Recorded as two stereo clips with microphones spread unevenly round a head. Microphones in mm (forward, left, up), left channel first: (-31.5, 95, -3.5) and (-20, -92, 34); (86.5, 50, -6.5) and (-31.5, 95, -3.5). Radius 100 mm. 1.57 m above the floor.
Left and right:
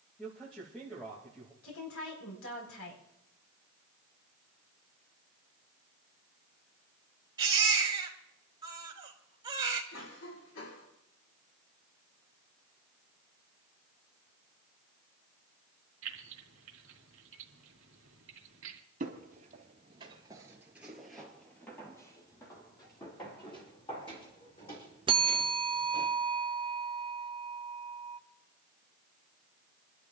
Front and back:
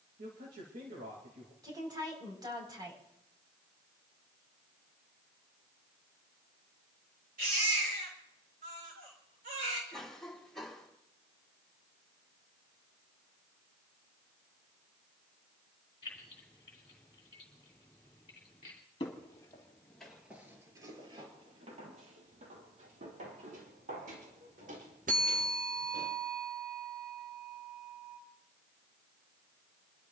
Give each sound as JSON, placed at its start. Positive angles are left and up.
{"t": 0.2, "sound": "a man speaking", "azimuth_deg": 180, "distance_m": 2.5}
{"t": 1.6, "sound": "a woman speaking", "azimuth_deg": 100, "distance_m": 4.5}
{"t": 7.4, "sound": "a baby crying", "azimuth_deg": -155, "distance_m": 4.0}
{"t": 9.9, "sound": "a cough", "azimuth_deg": 65, "distance_m": 5.0}
{"t": 16.0, "sound": "keys jangling", "azimuth_deg": -85, "distance_m": 2.5}
{"t": 19.0, "sound": "footsteps", "azimuth_deg": -70, "distance_m": 2.5}
{"t": 25.1, "sound": "a bell", "azimuth_deg": -150, "distance_m": 0.6}